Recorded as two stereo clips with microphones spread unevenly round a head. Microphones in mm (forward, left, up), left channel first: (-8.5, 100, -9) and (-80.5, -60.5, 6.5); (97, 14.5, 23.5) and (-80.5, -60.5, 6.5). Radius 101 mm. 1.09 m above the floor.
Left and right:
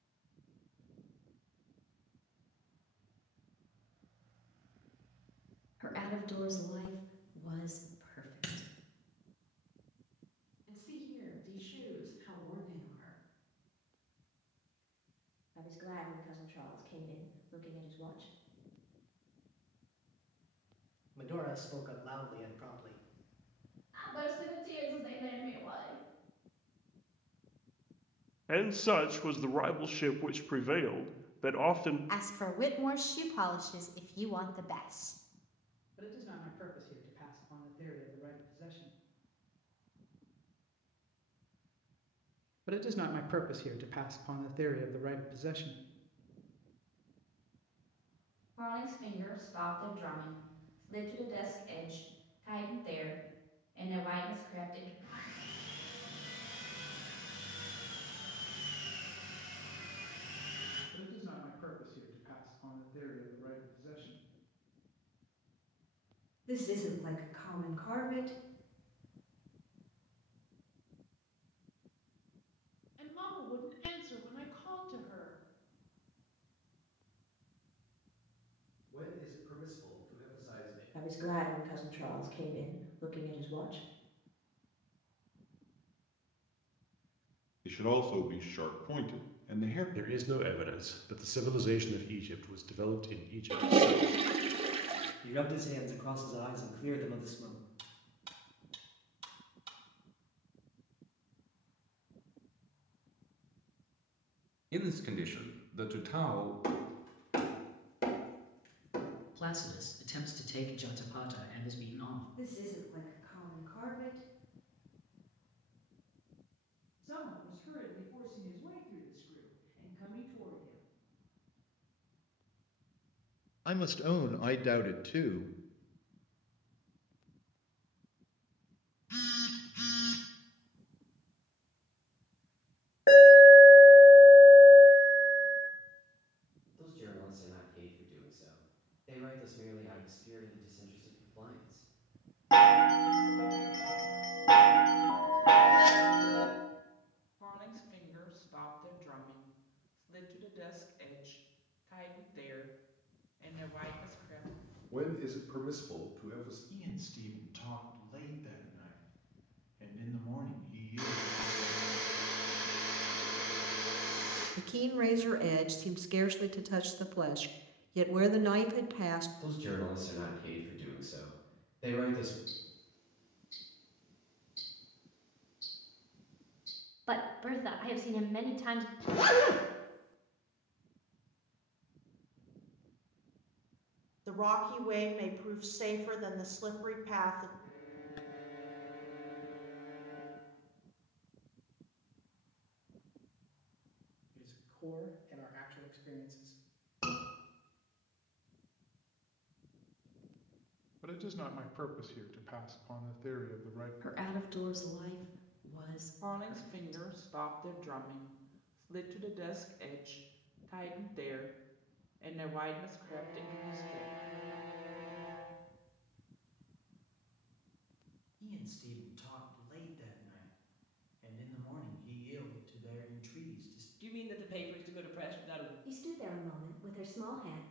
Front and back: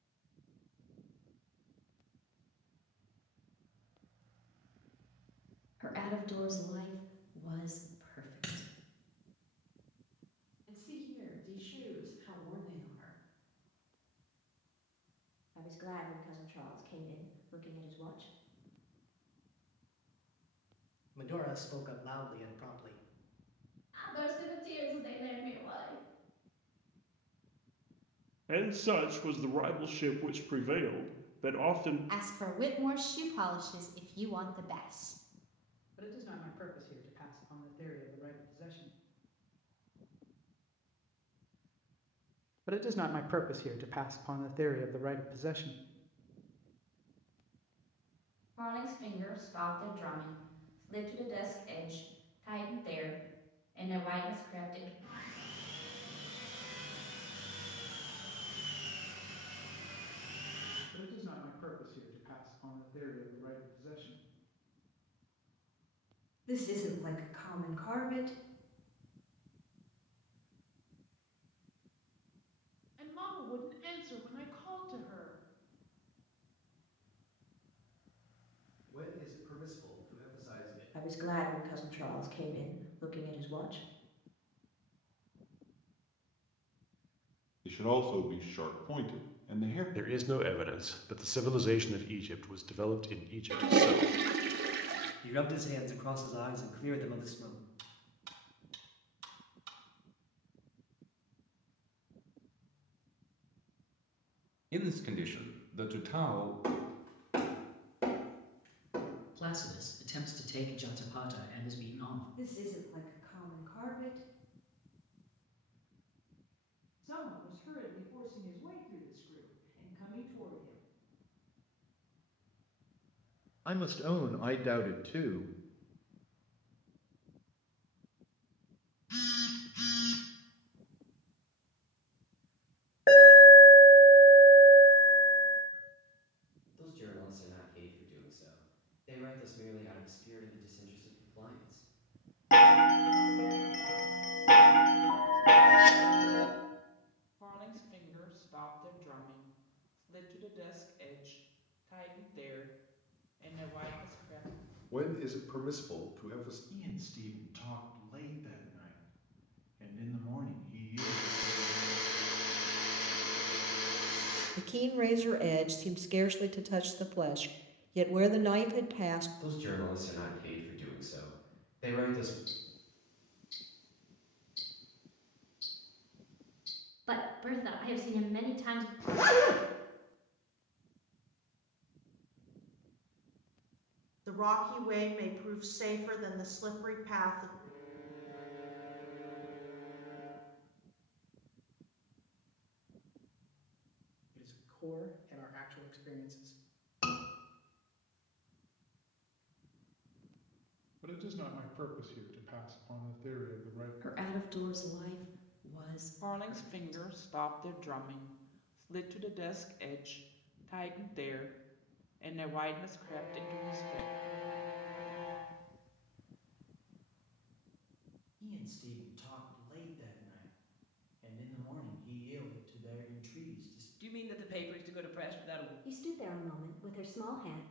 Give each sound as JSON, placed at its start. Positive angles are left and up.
{"t": 5.8, "sound": "a woman speaking", "azimuth_deg": 60, "distance_m": 1.6}
{"t": 8.4, "sound": "a dropped coin", "azimuth_deg": 105, "distance_m": 1.2}
{"t": 10.7, "sound": "a woman speaking", "azimuth_deg": 90, "distance_m": 4.0}
{"t": 15.6, "sound": "a woman speaking", "azimuth_deg": 20, "distance_m": 1.6}
{"t": 21.1, "sound": "a man speaking", "azimuth_deg": -20, "distance_m": 1.7}
{"t": 23.9, "sound": "a woman speaking", "azimuth_deg": -5, "distance_m": 4.0}
{"t": 28.5, "sound": "a man speaking", "azimuth_deg": 150, "distance_m": 0.6}
{"t": 32.1, "sound": "a woman speaking", "azimuth_deg": 135, "distance_m": 0.8}
{"t": 36.0, "sound": "a man speaking", "azimuth_deg": 10, "distance_m": 3.0}
{"t": 42.7, "sound": "a man speaking", "azimuth_deg": -85, "distance_m": 0.6}
{"t": 48.6, "sound": "a woman speaking", "azimuth_deg": 40, "distance_m": 4.5}
{"t": 55.0, "sound": "sawing", "azimuth_deg": 85, "distance_m": 3.0}
{"t": 60.9, "sound": "a man speaking", "azimuth_deg": 45, "distance_m": 1.3}
{"t": 66.5, "sound": "a woman speaking", "azimuth_deg": 30, "distance_m": 3.0}
{"t": 73.0, "sound": "a woman speaking", "azimuth_deg": 115, "distance_m": 2.0}
{"t": 78.9, "sound": "a man speaking", "azimuth_deg": 30, "distance_m": 3.0}
{"t": 80.9, "sound": "a woman speaking", "azimuth_deg": 10, "distance_m": 1.9}
{"t": 87.7, "sound": "a man speaking", "azimuth_deg": 90, "distance_m": 0.9}
{"t": 90.0, "sound": "a man speaking", "azimuth_deg": -75, "distance_m": 0.6}
{"t": 93.5, "sound": "a toilet flushing", "azimuth_deg": -170, "distance_m": 0.5}
{"t": 95.2, "sound": "a man speaking", "azimuth_deg": 10, "distance_m": 1.4}
{"t": 97.8, "sound": "cutlery clinking", "azimuth_deg": -170, "distance_m": 1.3}
{"t": 104.7, "sound": "a man speaking", "azimuth_deg": -130, "distance_m": 0.9}
{"t": 106.6, "sound": "hammering", "azimuth_deg": 100, "distance_m": 2.0}
{"t": 109.3, "sound": "a man speaking", "azimuth_deg": 75, "distance_m": 1.6}
{"t": 112.4, "sound": "a woman speaking", "azimuth_deg": 40, "distance_m": 1.5}
{"t": 117.0, "sound": "a woman speaking", "azimuth_deg": 20, "distance_m": 2.0}
{"t": 123.7, "sound": "a man speaking", "azimuth_deg": 105, "distance_m": 0.5}
{"t": 129.1, "sound": "a phone buzzing", "azimuth_deg": 0, "distance_m": 0.6}
{"t": 133.1, "sound": "an alarm", "azimuth_deg": 60, "distance_m": 1.6}
{"t": 136.8, "sound": "a man speaking", "azimuth_deg": -20, "distance_m": 4.0}
{"t": 142.5, "sound": "a chime", "azimuth_deg": 30, "distance_m": 0.8}
{"t": 147.4, "sound": "a woman speaking", "azimuth_deg": 85, "distance_m": 1.7}
{"t": 153.4, "sound": "footsteps", "azimuth_deg": 55, "distance_m": 4.0}
{"t": 154.9, "sound": "a man speaking", "azimuth_deg": -35, "distance_m": 1.0}
{"t": 156.7, "sound": "a man speaking", "azimuth_deg": 110, "distance_m": 2.5}
{"t": 161.0, "sound": "a buzzer", "azimuth_deg": -20, "distance_m": 3.0}
{"t": 164.6, "sound": "a woman speaking", "azimuth_deg": -100, "distance_m": 0.6}
{"t": 169.4, "sound": "a man speaking", "azimuth_deg": 5, "distance_m": 4.5}
{"t": 172.5, "sound": "ticking", "azimuth_deg": -10, "distance_m": 4.0}
{"t": 177.1, "sound": "a woman speaking", "azimuth_deg": 165, "distance_m": 1.3}
{"t": 179.0, "sound": "a zipper", "azimuth_deg": 100, "distance_m": 0.7}
{"t": 184.3, "sound": "a woman speaking", "azimuth_deg": -165, "distance_m": 1.0}
{"t": 187.6, "sound": "a violin", "azimuth_deg": 90, "distance_m": 3.0}
{"t": 194.3, "sound": "a man speaking", "azimuth_deg": 15, "distance_m": 1.7}
{"t": 197.0, "sound": "a scream", "azimuth_deg": -10, "distance_m": 1.6}
{"t": 201.0, "sound": "a man speaking", "azimuth_deg": 150, "distance_m": 1.2}
{"t": 204.0, "sound": "a woman speaking", "azimuth_deg": 65, "distance_m": 1.2}
{"t": 206.2, "sound": "a woman speaking", "azimuth_deg": -35, "distance_m": 0.7}
{"t": 213.0, "sound": "a violin", "azimuth_deg": -45, "distance_m": 1.2}
{"t": 218.4, "sound": "a man speaking", "azimuth_deg": 90, "distance_m": 2.5}
{"t": 224.0, "sound": "a man speaking", "azimuth_deg": 20, "distance_m": 1.1}
{"t": 225.8, "sound": "a woman speaking", "azimuth_deg": -40, "distance_m": 0.8}